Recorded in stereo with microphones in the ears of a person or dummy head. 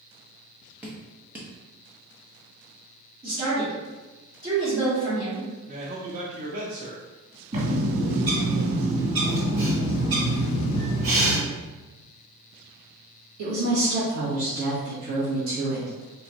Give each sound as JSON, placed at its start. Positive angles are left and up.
{"t": 0.8, "sound": "dripping", "side_deg": -10, "distance_m": 0.7}
{"t": 3.2, "sound": "a woman speaking", "side_deg": -35, "distance_m": 1.8}
{"t": 5.7, "sound": "a man speaking", "side_deg": -35, "distance_m": 0.6}
{"t": 7.5, "sound": "a bird", "side_deg": -30, "distance_m": 1.8}
{"t": 13.4, "sound": "a woman speaking", "side_deg": -80, "distance_m": 1.4}